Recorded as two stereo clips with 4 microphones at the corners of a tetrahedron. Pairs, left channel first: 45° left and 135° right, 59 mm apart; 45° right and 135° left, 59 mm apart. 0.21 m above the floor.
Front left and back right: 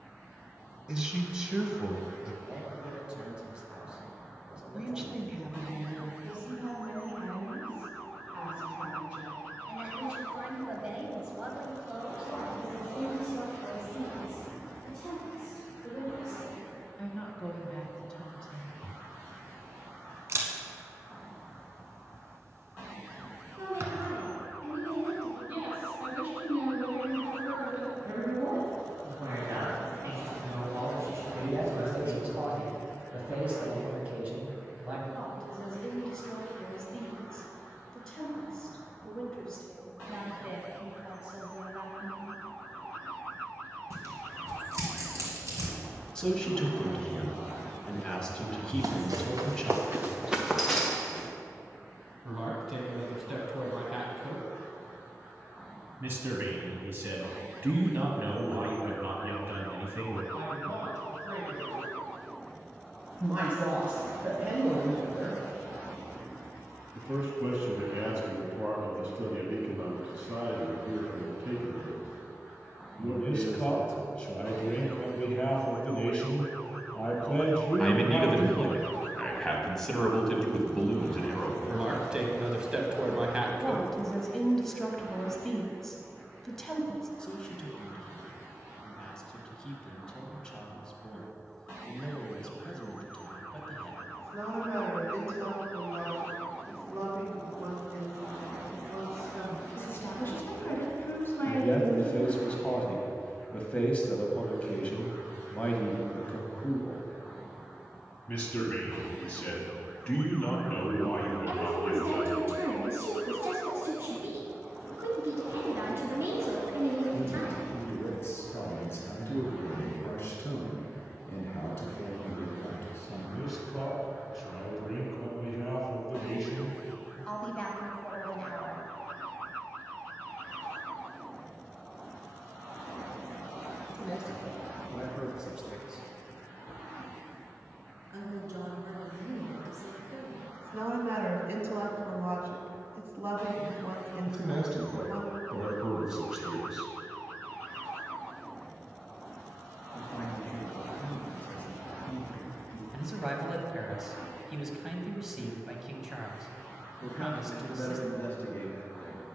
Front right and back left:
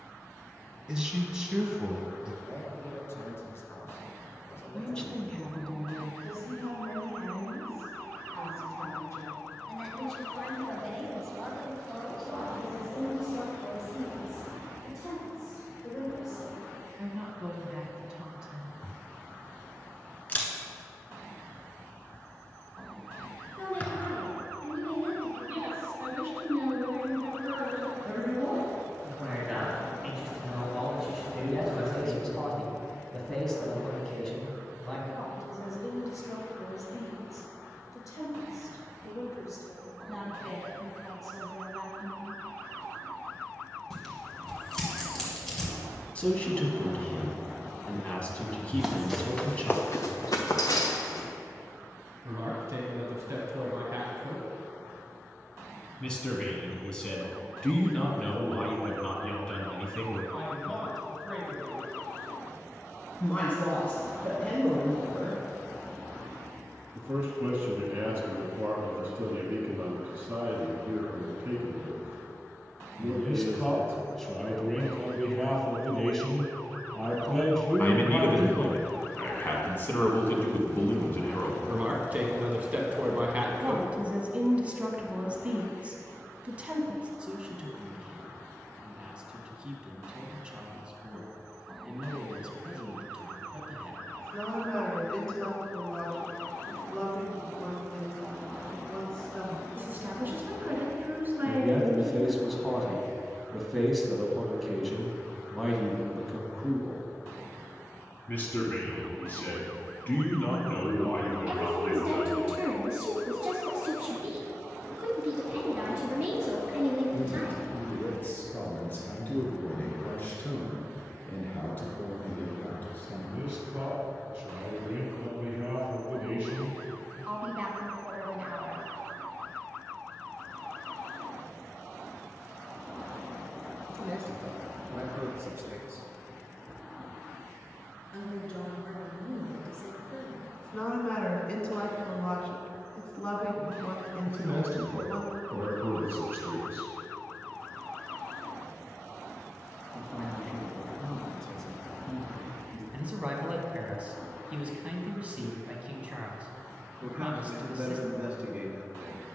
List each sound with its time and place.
0.9 s a man speaking: straight behind, 1.0 m
2.4 s a man speaking: 70° right, 1.5 m
4.7 s a woman speaking: 90° right, 1.0 m
6.2 s a woman speaking: 70° right, 3 m
9.7 s a woman speaking: 130° right, 1.3 m
12.2 s a woman speaking: 35° right, 2.5 m
17.0 s a woman speaking: 90° left, 1.0 m
18.8 s a camera shutter: 105° right, 0.9 m
23.6 s a woman speaking: 110° right, 3 m
25.5 s a woman speaking: 175° right, 2.5 m
28.0 s a man speaking: 145° right, 2 m
31.3 s a man speaking: 120° right, 1.7 m
35.1 s a woman speaking: 35° right, 2.5 m
40.1 s a woman speaking: 130° right, 1.1 m
43.9 s tearing paper: 125° right, 2.5 m
46.1 s a man speaking: 15° right, 1.3 m
48.7 s running footsteps: 145° right, 1.7 m; by 51.3 s 30° right, 2 m
52.2 s a man speaking: 145° left, 1.7 m
56.0 s a man speaking: 115° right, 1.5 m
60.3 s a woman speaking: 130° right, 2.5 m
63.2 s a woman speaking: 95° right, 1.2 m
67.0 s a man speaking: 175° right, 1.4 m
73.0 s a man speaking: 30° left, 0.9 m
77.8 s a man speaking: 35° right, 1.2 m
81.7 s a man speaking: 165° left, 1.1 m
83.6 s a woman speaking: 120° left, 1.0 m
87.2 s a man speaking: 100° left, 1.0 m
94.1 s a woman speaking: 120° right, 2.5 m
99.7 s a woman speaking: 85° left, 1.6 m
101.5 s a man speaking: 45° left, 1.2 m
108.3 s a man speaking: 15° right, 1.4 m
111.5 s a woman speaking: 155° right, 2 m
117.1 s a man speaking: 5° right, 1.5 m
123.1 s a man speaking: 140° left, 1.8 m
127.3 s a woman speaking: 105° left, 1.2 m
133.9 s a man speaking: 155° left, 2 m
138.1 s a woman speaking: 115° right, 2.5 m
140.5 s a woman speaking: 110° right, 1.4 m
144.3 s a man speaking: 155° left, 2.0 m
149.9 s a man speaking: 30° left, 1.1 m
152.9 s a man speaking: 150° left, 1.0 m
157.0 s a man speaking: 80° left, 1.3 m